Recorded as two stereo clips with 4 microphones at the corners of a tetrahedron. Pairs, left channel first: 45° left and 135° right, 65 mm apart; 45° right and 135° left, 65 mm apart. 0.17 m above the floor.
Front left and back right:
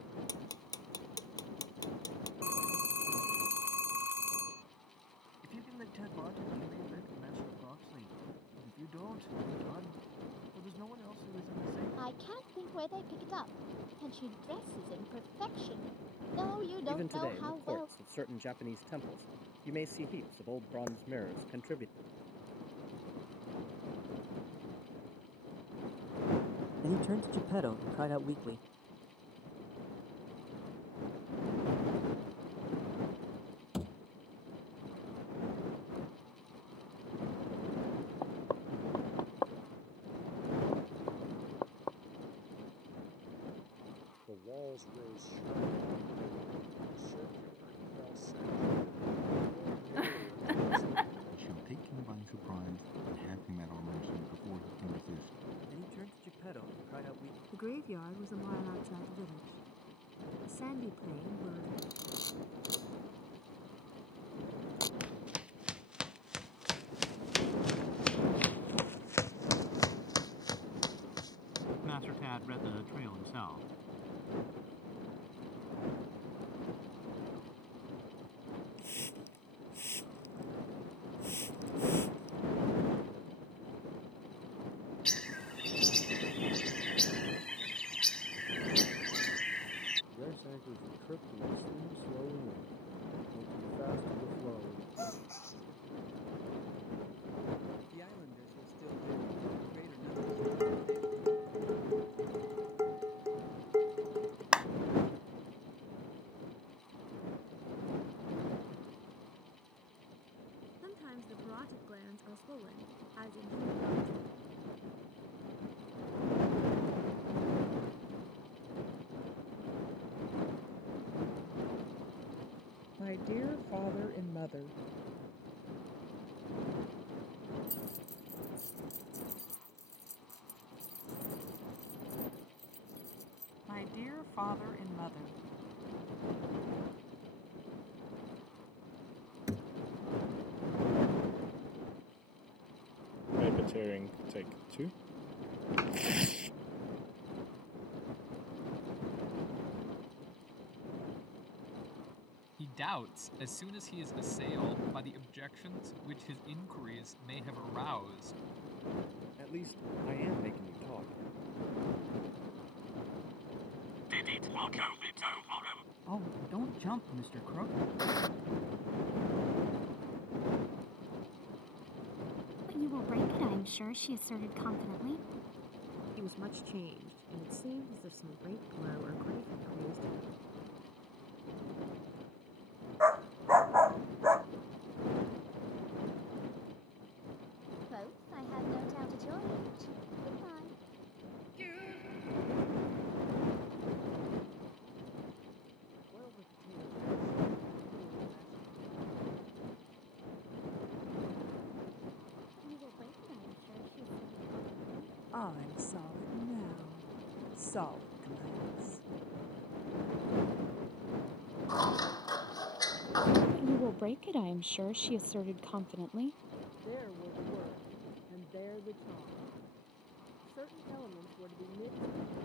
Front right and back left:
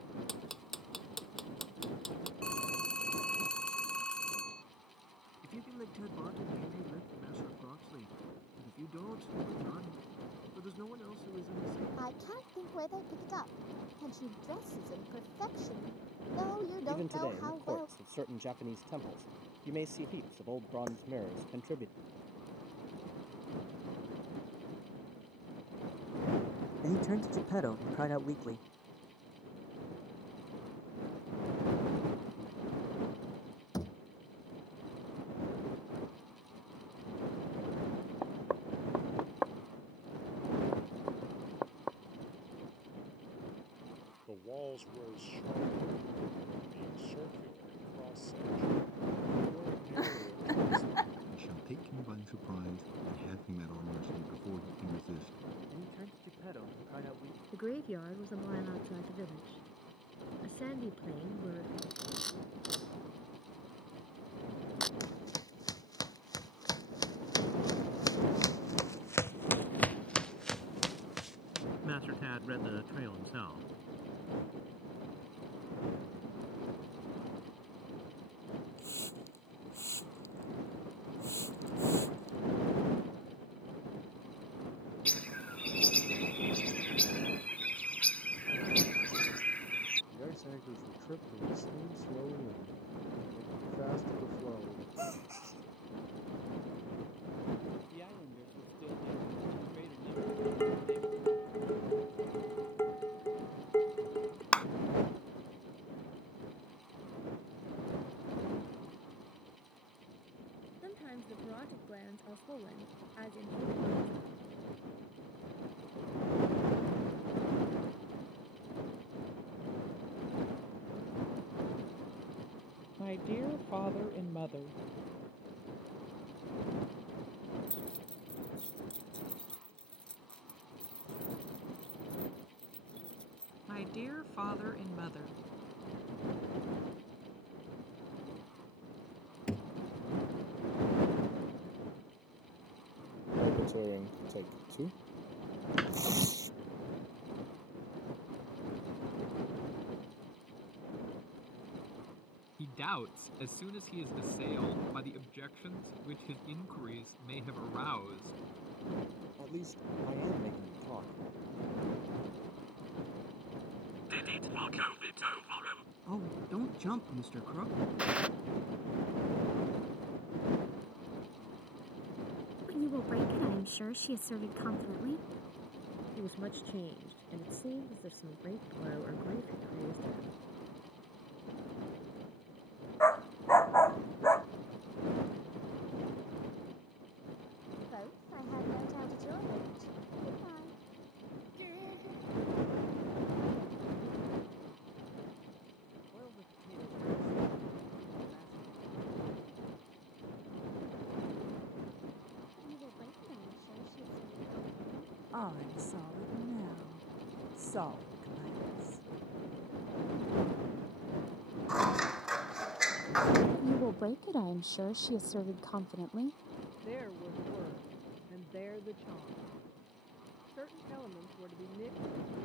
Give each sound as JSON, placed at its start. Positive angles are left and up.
{"t": 0.3, "sound": "ticking", "azimuth_deg": 40}
{"t": 2.4, "sound": "a phone ringing", "azimuth_deg": -115}
{"t": 5.4, "sound": "a man speaking", "azimuth_deg": -170}
{"t": 12.0, "sound": "a woman speaking", "azimuth_deg": -30}
{"t": 16.9, "sound": "a man speaking", "azimuth_deg": 95}
{"t": 20.9, "sound": "a clap", "azimuth_deg": 100}
{"t": 26.8, "sound": "a man speaking", "azimuth_deg": -85}
{"t": 33.7, "sound": "a thud", "azimuth_deg": -50}
{"t": 38.2, "sound": "knocking", "azimuth_deg": 65}
{"t": 44.3, "sound": "a man speaking", "azimuth_deg": -130}
{"t": 50.0, "sound": "a giggle", "azimuth_deg": -75}
{"t": 51.3, "sound": "a man speaking", "azimuth_deg": -170}
{"t": 55.7, "sound": "a man speaking", "azimuth_deg": 100}
{"t": 57.5, "sound": "a woman speaking", "azimuth_deg": 20}
{"t": 61.8, "sound": "a camera shutter", "azimuth_deg": 35}
{"t": 65.0, "sound": "footsteps", "azimuth_deg": -65}
{"t": 71.8, "sound": "a man speaking", "azimuth_deg": 90}
{"t": 78.8, "sound": "a hiss", "azimuth_deg": -5}
{"t": 85.0, "sound": "a bird", "azimuth_deg": -15}
{"t": 90.1, "sound": "a man speaking", "azimuth_deg": -10}
{"t": 95.0, "sound": "a gasp", "azimuth_deg": 95}
{"t": 97.9, "sound": "a man speaking", "azimuth_deg": 15}
{"t": 100.2, "sound": "dishes clattering", "azimuth_deg": -90}
{"t": 104.5, "sound": "a clap", "azimuth_deg": -85}
{"t": 110.8, "sound": "a woman speaking", "azimuth_deg": -100}
{"t": 123.0, "sound": "a woman speaking", "azimuth_deg": 20}
{"t": 127.7, "sound": "keys jangling", "azimuth_deg": 25}
{"t": 133.7, "sound": "a woman speaking", "azimuth_deg": 30}
{"t": 139.5, "sound": "a thud", "azimuth_deg": -120}
{"t": 143.4, "sound": "tearing paper", "azimuth_deg": 150}
{"t": 145.8, "sound": "a cupboard door", "azimuth_deg": -140}
{"t": 152.6, "sound": "a man speaking", "azimuth_deg": -50}
{"t": 159.4, "sound": "a man speaking", "azimuth_deg": 110}
{"t": 164.1, "sound": "whispering", "azimuth_deg": 175}
{"t": 166.1, "sound": "a man speaking", "azimuth_deg": 70}
{"t": 168.0, "sound": "a gunshot", "azimuth_deg": 65}
{"t": 172.7, "sound": "a woman speaking", "azimuth_deg": -10}
{"t": 176.2, "sound": "a woman speaking", "azimuth_deg": -90}
{"t": 183.0, "sound": "a dog barking", "azimuth_deg": -90}
{"t": 187.9, "sound": "a woman speaking", "azimuth_deg": -50}
{"t": 191.6, "sound": "singing", "azimuth_deg": 125}
{"t": 196.1, "sound": "a man speaking", "azimuth_deg": 0}
{"t": 202.6, "sound": "a woman speaking", "azimuth_deg": -80}
{"t": 205.3, "sound": "a woman speaking", "azimuth_deg": 100}
{"t": 211.7, "sound": "scissors", "azimuth_deg": 55}
{"t": 213.5, "sound": "a woman speaking", "azimuth_deg": -65}
{"t": 216.8, "sound": "a woman speaking", "azimuth_deg": 30}